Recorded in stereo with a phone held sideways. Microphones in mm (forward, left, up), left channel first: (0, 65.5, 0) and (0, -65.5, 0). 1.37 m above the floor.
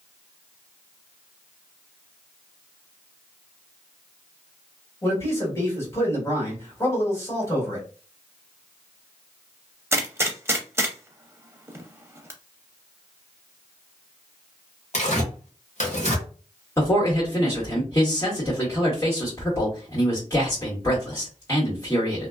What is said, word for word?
When a piece of beef is put in the brine, rub a little salt over it. Before it had finished with him, his sensitively colored face was purple, and he was gasping, breathless, and infuriated.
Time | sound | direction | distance
5.0 | a man speaking | 20° left (ahead or behind) | 1.8 m
9.9 | a gunshot | 20° right (ahead or behind) | 0.5 m
14.9 | tearing paper | 60° left (ahead or behind) | 1.0 m
16.8 | a man speaking | 20° left (ahead or behind) | 1.6 m